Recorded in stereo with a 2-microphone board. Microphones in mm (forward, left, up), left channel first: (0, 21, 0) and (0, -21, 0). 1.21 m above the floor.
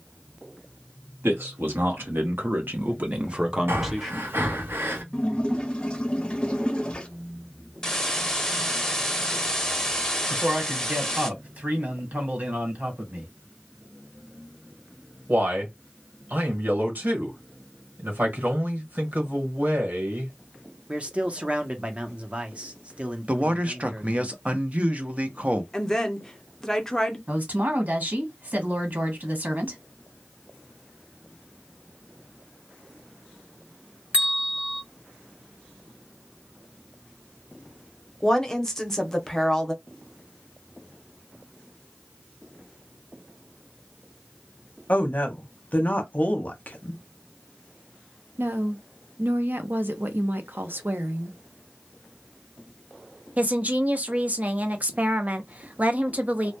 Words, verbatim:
This was not an encouraging opening for a conversation. Before I could get up, three men tumbled in on top of me. Why, I am yellow too. And if I could only think of a way... We're still surrounded by mountains of ice, still in... The water struck me as unusually cold. And then, that I tried... Goes tomorrow, does she? Said Lord George to the servant. One instance of the peril that... Oh no, they're not all like him. No, nor yet was it what you might call swearing. His ingenious reasoning and experiment led him to believe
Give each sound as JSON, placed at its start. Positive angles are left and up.
{"t": 1.2, "sound": "a man speaking", "side_deg": -70, "distance_m": 1.3}
{"t": 3.7, "sound": "breathing", "side_deg": -65, "distance_m": 0.7}
{"t": 5.1, "sound": "a splash", "side_deg": 25, "distance_m": 0.6}
{"t": 7.8, "sound": "a hiss", "side_deg": 15, "distance_m": 0.6}
{"t": 10.3, "sound": "a man speaking", "side_deg": -40, "distance_m": 1.3}
{"t": 15.3, "sound": "a man speaking", "side_deg": -50, "distance_m": 1.3}
{"t": 20.9, "sound": "a man speaking", "side_deg": -30, "distance_m": 0.6}
{"t": 23.3, "sound": "a man speaking", "side_deg": -30, "distance_m": 0.6}
{"t": 25.7, "sound": "a woman speaking", "side_deg": 15, "distance_m": 0.6}
{"t": 27.3, "sound": "a woman speaking", "side_deg": -50, "distance_m": 1.3}
{"t": 34.1, "sound": "a bell", "side_deg": -35, "distance_m": 1.3}
{"t": 38.2, "sound": "a woman speaking", "side_deg": 15, "distance_m": 0.7}
{"t": 44.9, "sound": "a woman speaking", "side_deg": 40, "distance_m": 0.7}
{"t": 48.4, "sound": "a woman speaking", "side_deg": -55, "distance_m": 0.5}
{"t": 53.4, "sound": "a woman speaking", "side_deg": -40, "distance_m": 0.5}